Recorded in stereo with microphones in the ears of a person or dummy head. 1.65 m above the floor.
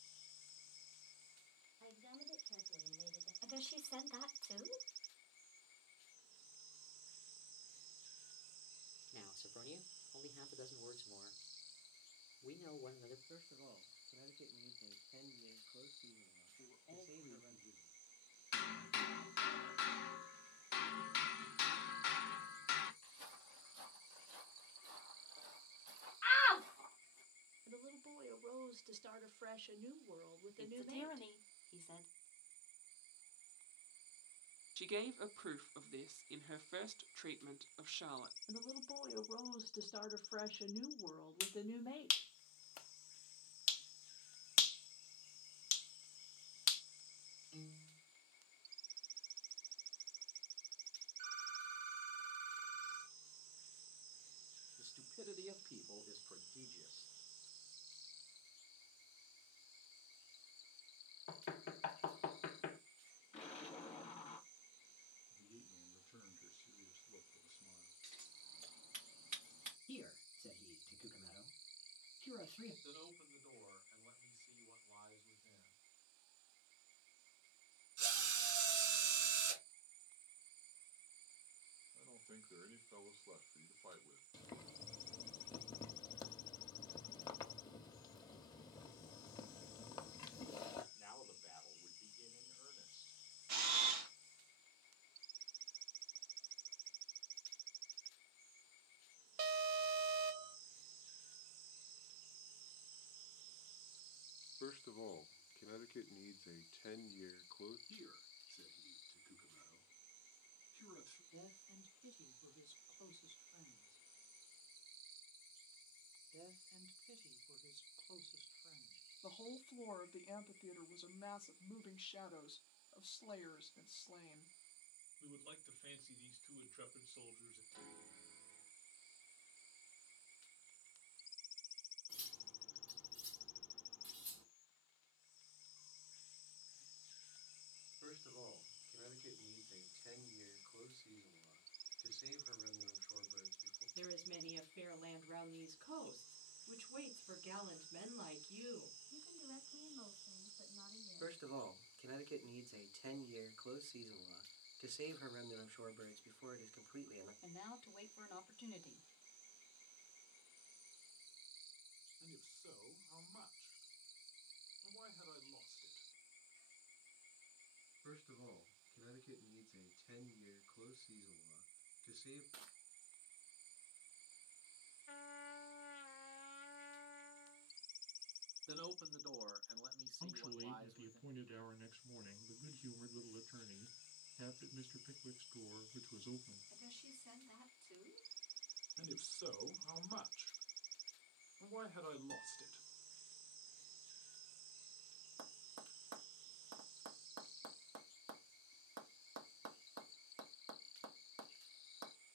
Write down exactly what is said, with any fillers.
I examined it carefully and laid it down. Does she send that too? Now, Sophronia, only half a dozen words more. We know one another. First of all, Connecticut needs a ten-year closed season law to save her run human. Ow! The little boy arose to start afresh a new world with a it's new a tyranny, he said. She gave a proof of this in her first treatment of Charlotte. And the little boy arose to start afresh a new world with a new mate. The stupidity of people is prodigious. Here, said he to Cucumetto, here are three. Then open the door and let me see what lies within. I don't think there are any fellows left for you to fight with. Now the battle would begin in earnest. First of all, Connecticut needs a ten-year close. Here, said he to Cucumetto, here are death and pity for his closest friends. Death and pity for his closest friends. The whole floor of the amphitheater was a mass of moving shadows, of slayers and slain. We would like to fancy these two intrepid soldiers at First of all, Connecticut needs a ten-year closed season law to save her remnant of shorebirds before... There is many a fair land round these coasts, which waits for gallant men like you. You can direct me in most things, but not in this. First of all, Connecticut needs a ten-year closed season law to save her remnant of shorebirds before it is completely... And now to wait for an opportunity. And if so, how much? And why had I lost it? First of all, Connecticut needs a ten-year closed season law to save... Then open the door and let me see Punctually, what lies at the appointed hour next morning, the good-humored little attorney tapped at Mister Pickwick's door, which was open. Does she send that too? And if so, how much? And why had I lost it?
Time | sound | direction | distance
1.8 | a woman speaking | 30° right (ahead or behind) | 1.6 m
3.4 | a woman speaking | centre (ahead or behind) | 1.6 m
9.1 | a man speaking | 55° left (ahead or behind) | 0.8 m
13.3 | a man speaking | 40° right (ahead or behind) | 0.6 m
16.6 | a man speaking | 45° left (ahead or behind) | 0.7 m
18.5 | hammering | 55° left (ahead or behind) | 0.6 m
23.0 | footsteps | 30° right (ahead or behind) | 2.5 m
26.2 | a shout | 15° left (ahead or behind) | 0.9 m
27.7 | a woman speaking | 55° right (ahead or behind) | 0.7 m
30.6 | a woman speaking | 30° left (ahead or behind) | 1.0 m
34.8 | a woman speaking | 60° right (ahead or behind) | 0.6 m
38.5 | a woman speaking | 30° left (ahead or behind) | 0.8 m
41.4 | a finger snap | 50° left (ahead or behind) | 0.6 m
47.5 | a piano | 35° right (ahead or behind) | 1.2 m
51.2 | a phone ringing | 60° right (ahead or behind) | 3 m
54.8 | a man speaking | 10° right (ahead or behind) | 1.1 m
61.3 | knocking | 50° left (ahead or behind) | 0.7 m
63.3 | an explosion | 35° left (ahead or behind) | 1.9 m
65.3 | a man speaking | 85° right | 4 m
68.0 | scissors | 45° right (ahead or behind) | 3 m
69.9 | a man speaking | 40° left (ahead or behind) | 1.8 m
72.8 | a man speaking | 55° right (ahead or behind) | 2.5 m
78.0 | a drill | 85° right | 1.9 m
81.9 | a man speaking | 20° right (ahead or behind) | 0.6 m
84.3 | boiling | 20° left (ahead or behind) | 0.7 m
90.9 | a man speaking | 20° left (ahead or behind) | 1.6 m
93.5 | a camera shutter | 50° right (ahead or behind) | 0.9 m
99.4 | an alarm | 55° right (ahead or behind) | 0.8 m
104.6 | a man speaking | 50° left (ahead or behind) | 0.5 m
107.9 | a man speaking | 80° right | 3.5 m
111.3 | a woman speaking | 60° right (ahead or behind) | 3.5 m
116.3 | a woman speaking | 50° right (ahead or behind) | 1.1 m
119.2 | a woman speaking | 30° left (ahead or behind) | 0.8 m
125.2 | a man speaking | 45° right (ahead or behind) | 2 m
127.7 | a piano | 65° right (ahead or behind) | 4 m
132.1 | cutlery clinking | 5° right (ahead or behind) | 1.7 m
138.0 | a man speaking | 65° right (ahead or behind) | 2.5 m
143.9 | a woman speaking | 50° right (ahead or behind) | 4 m
149.1 | a woman speaking | 75° right (ahead or behind) | 3.5 m
151.2 | a man speaking | 80° right | 1.1 m
157.4 | a woman speaking | 50° left (ahead or behind) | 0.7 m
162.2 | a man speaking | 75° right (ahead or behind) | 1.4 m
168.0 | a man speaking | 80° right | 4 m
172.5 | crushing | 60° right (ahead or behind) | 0.7 m
175.1 | a trumpet | 45° left (ahead or behind) | 0.6 m
178.7 | a man speaking | 65° right (ahead or behind) | 0.7 m
180.2 | a man speaking | 85° right | 3 m
186.7 | a woman speaking | 60° right (ahead or behind) | 4 m
189.0 | a man speaking | 85° right | 1.3 m
192.3 | a guitar | 45° right (ahead or behind) | 1.4 m
195.4 | tapping | 55° right (ahead or behind) | 0.8 m